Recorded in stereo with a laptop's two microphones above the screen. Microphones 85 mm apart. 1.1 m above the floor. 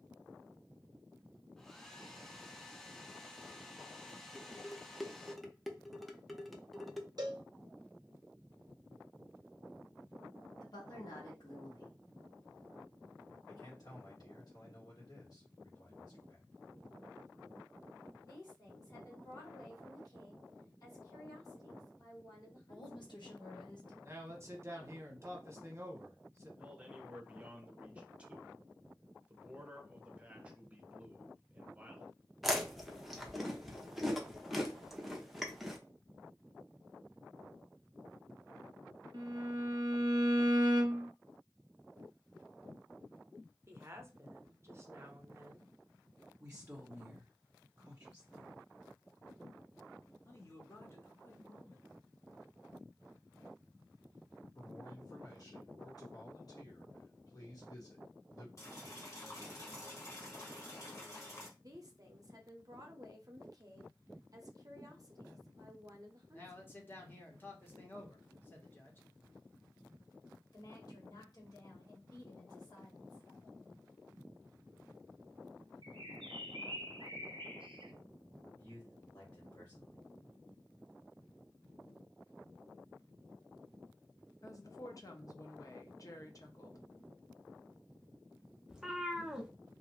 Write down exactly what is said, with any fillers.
The butler nodded gloomily. I can't tell, my dear, till I know what it is, replied Mister Wang. These things have been brought away from the cave as curiosities by one of the huntsmen. Old Mister Schubert is dead. Now let's sit down here and talk this thing over. Sit held anywhere beyond the region two. The border of the patch will be blue and violet. He has been, just now and then. We stole near, cautiously. Honey, you arrived at the right moment. For more information or to volunteer, please visit the... These things have been brought away from the cave as curiosities by one of the huntsmen. Now let's sit down here and talk this thing over, said the judge. The magter knocked him down and beat him into silence. You liked him personally. As the four chums went away, Jerry chuckled.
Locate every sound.
1.6 s a hair dryer: 5° left (ahead or behind), 0.6 m
4.3 s dishes clattering: centre (ahead or behind), 0.5 m
7.2 s a cowbell: 55° right (ahead or behind), 0.6 m
10.6 s a woman speaking: 60° left (ahead or behind), 1.3 m
13.5 s a man speaking: 50° left (ahead or behind), 1.5 m
18.2 s a woman speaking: 45° left (ahead or behind), 1.7 m
22.7 s a woman speaking: 60° left (ahead or behind), 1.0 m
24.0 s a man speaking: 35° right (ahead or behind), 1.0 m
26.6 s a man speaking: 15° right (ahead or behind), 1.0 m
32.4 s chewing: 5° right (ahead or behind), 0.7 m
39.1 s a violin: 65° right (ahead or behind), 0.7 m
43.7 s a woman speaking: 30° right (ahead or behind), 0.6 m
46.4 s a woman speaking: 25° right (ahead or behind), 1.2 m
50.2 s a man speaking: 30° left (ahead or behind), 1.2 m
54.5 s a man speaking: 50° left (ahead or behind), 1.5 m
58.6 s boiling: 40° left (ahead or behind), 1.1 m
61.6 s a woman speaking: 45° right (ahead or behind), 0.6 m
66.3 s a man speaking: 25° left (ahead or behind), 1.2 m
70.5 s a woman speaking: 55° left (ahead or behind), 1.6 m
75.8 s a bird: 80° right, 0.5 m
78.6 s a man speaking: 50° left (ahead or behind), 1.1 m
84.4 s a woman speaking: 40° left (ahead or behind), 0.6 m
88.7 s a cat meowing: 5° right (ahead or behind), 0.5 m